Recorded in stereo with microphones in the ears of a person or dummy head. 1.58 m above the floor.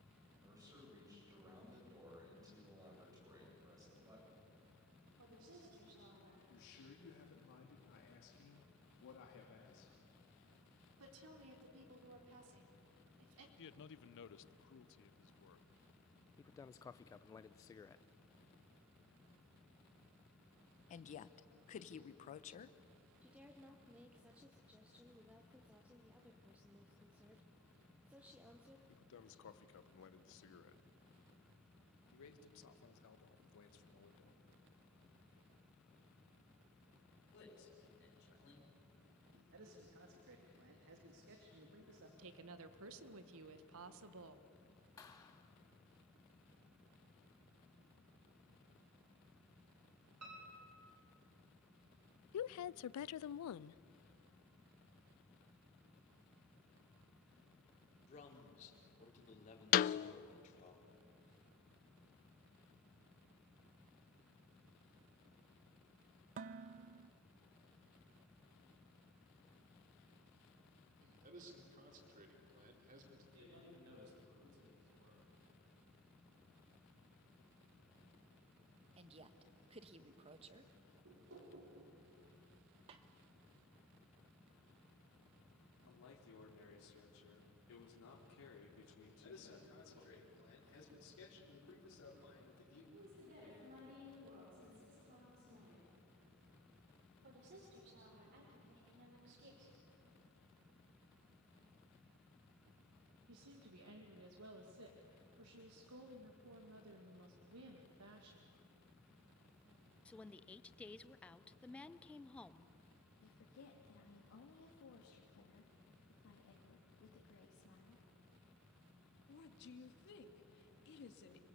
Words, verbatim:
Mercer reached around the door into the laboratory and pressed the button. What is this, Mister Solomon? You sure you haven't minded my asking what I have asked? But tell me of the people who are passing. He had not even noticed the cruelty of his work. He put down his coffee cup and lighted the cigarette. And yet, could he reproach her? She dared not make such a suggestion without consulting the other person most concerned. So she answered. He put down his coffee cup and lighted the cigarette. He raised himself on his elbow and glanced from the window. What is it, Charlene? Edison's concentrator plant has been sketched to bring this up. Take another person with you if possible. Two heads are better than one. Drums go to the eleventh floor. Edison's concentrating plant has been And yet, could he reproach her? Unlike the ordinary structure, it was not carried between two. Edison concentrating plant has been sketched in the previous outline of the view. For the sisters, however, I can make no excuses. He seemed to be angry as well as sick, for she was scolding her poor mother in the most vehement fashion. So when the eight days were out, the man came home. You forget that I'm only a forester, Claire, my Edward, with a grey smile. What do you think? It is an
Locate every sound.
0.4 s a man speaking: 20° right (ahead or behind), 8.5 m
5.2 s a woman speaking: 85° right, 6.5 m
6.5 s a man speaking: 60° left (ahead or behind), 2.5 m
11.0 s a woman speaking: 80° right, 4 m
13.6 s a man speaking: 65° left (ahead or behind), 1.2 m
16.4 s a man speaking: 15° left (ahead or behind), 0.6 m
20.9 s a woman speaking: 40° left (ahead or behind), 1.0 m
23.2 s a woman speaking: 5° right (ahead or behind), 1.3 m
28.9 s a man speaking: 65° left (ahead or behind), 1.5 m
32.1 s a man speaking: 75° left (ahead or behind), 2 m
37.3 s a man speaking: 60° left (ahead or behind), 7 m
39.3 s a man speaking: 60° right (ahead or behind), 2.5 m
42.2 s a woman speaking: 75° right (ahead or behind), 1.8 m
45.0 s a thud: 20° left (ahead or behind), 2 m
50.2 s a piano: 85° right, 4 m
52.3 s a woman speaking: 85° left, 0.5 m
58.1 s a man speaking: 40° left (ahead or behind), 5 m
59.7 s a snare drum: 45° left (ahead or behind), 0.5 m
66.4 s dishes clattering: 35° right (ahead or behind), 0.6 m
71.0 s a man speaking: 45° right (ahead or behind), 4.5 m
73.3 s a man speaking: 90° right, 7.5 m
79.0 s a woman speaking: 35° right (ahead or behind), 1.7 m
81.0 s knocking: 80° right, 4 m
82.9 s a snare drum: 25° right (ahead or behind), 1.1 m
85.8 s a man speaking: 75° left (ahead or behind), 3.5 m
89.0 s a man speaking: 70° left (ahead or behind), 5.5 m
92.9 s a woman speaking: 45° right (ahead or behind), 6 m
97.2 s a woman speaking: 60° right (ahead or behind), 5 m
103.3 s a woman speaking: 90° right, 2.5 m
110.0 s a woman speaking: 5° left (ahead or behind), 0.9 m
113.2 s a woman speaking: 65° left (ahead or behind), 3 m
119.3 s a woman speaking: 60° left (ahead or behind), 2.5 m